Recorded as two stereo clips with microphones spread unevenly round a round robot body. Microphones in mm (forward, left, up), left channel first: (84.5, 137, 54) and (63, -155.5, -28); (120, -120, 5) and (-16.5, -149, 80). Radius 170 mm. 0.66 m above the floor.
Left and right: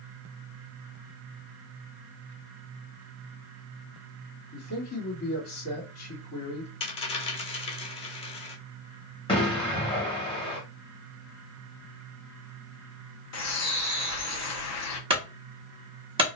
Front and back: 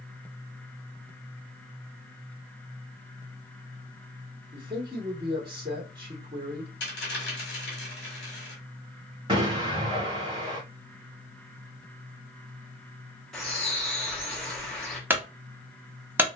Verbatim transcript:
You think he would be upset? She queried.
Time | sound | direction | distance
4.5 | a man speaking | 95° left | 1.3 m
6.8 | a dropped coin | 35° left | 0.9 m
9.3 | an explosion | 150° left | 0.6 m
13.3 | a bird | 60° left | 0.8 m
15.1 | a clunk | 60° right | 0.9 m